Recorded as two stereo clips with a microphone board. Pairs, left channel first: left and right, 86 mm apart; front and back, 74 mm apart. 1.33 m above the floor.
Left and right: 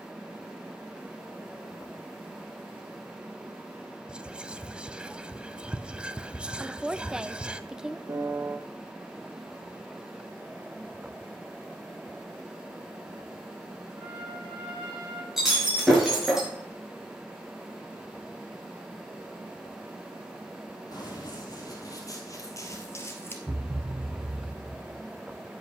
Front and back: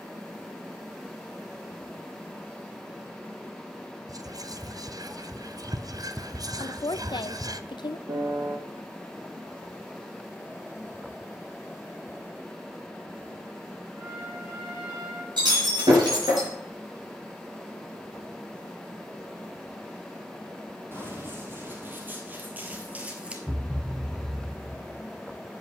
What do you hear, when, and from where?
4.1 s whispering: 165° right, 0.6 m
6.6 s a woman speaking: 10° right, 0.6 m
8.1 s a piano: 145° right, 1.1 m
14.0 s a trumpet: 135° right, 4 m
15.4 s breaking glass: 175° right, 5 m
20.9 s running footsteps: 125° left, 3 m; by 23.4 s 120° left, 1.5 m
23.5 s a thud: 100° right, 1.0 m